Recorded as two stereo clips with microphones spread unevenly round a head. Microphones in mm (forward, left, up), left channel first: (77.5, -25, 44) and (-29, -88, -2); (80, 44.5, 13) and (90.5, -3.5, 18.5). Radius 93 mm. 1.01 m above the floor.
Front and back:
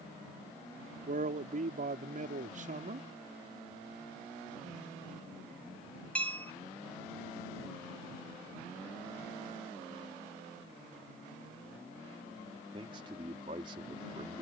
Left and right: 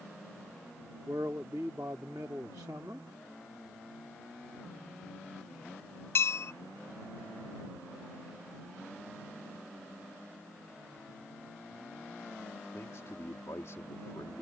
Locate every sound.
1.1 s a man speaking: 135° right
6.2 s a bell: 85° left
12.7 s a man speaking: 155° left